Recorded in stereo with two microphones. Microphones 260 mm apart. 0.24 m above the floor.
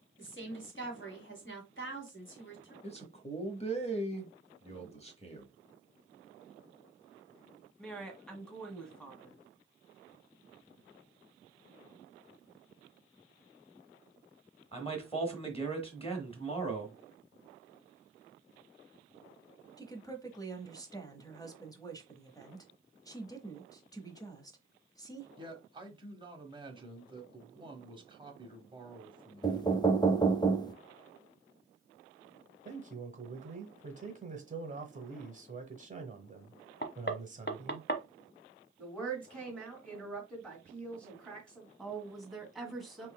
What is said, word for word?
The same discovery has now thousands who return. It's a cold day, yelled the scamp. Mary, I'm going with Father. I might fall from the garret again tomorrow. She could perfectly understand her husband's wish for the event. She didn't, to be just. See? Yet I do not imagine that the one was copied or borrowed from the... Thank you, Uncle Wiggily, for taking the stone off the leaves so I could shine on them, went on the sunbeam. The words came out, interrupted by peals and cracks of... Oh, was there ever so...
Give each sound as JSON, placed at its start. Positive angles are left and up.
{"t": 0.2, "sound": "a woman speaking", "side_deg": 45, "distance_m": 2.0}
{"t": 2.8, "sound": "a man speaking", "side_deg": 25, "distance_m": 1.0}
{"t": 7.8, "sound": "a woman speaking", "side_deg": 5, "distance_m": 1.6}
{"t": 14.7, "sound": "a man speaking", "side_deg": 20, "distance_m": 1.6}
{"t": 19.8, "sound": "a woman speaking", "side_deg": 15, "distance_m": 1.0}
{"t": 25.4, "sound": "a man speaking", "side_deg": -20, "distance_m": 1.1}
{"t": 29.4, "sound": "knocking", "side_deg": 15, "distance_m": 0.7}
{"t": 32.6, "sound": "a man speaking", "side_deg": -30, "distance_m": 1.2}
{"t": 36.8, "sound": "knocking", "side_deg": 40, "distance_m": 1.0}
{"t": 38.8, "sound": "a woman speaking", "side_deg": 5, "distance_m": 2.5}
{"t": 41.8, "sound": "a woman speaking", "side_deg": 0, "distance_m": 1.9}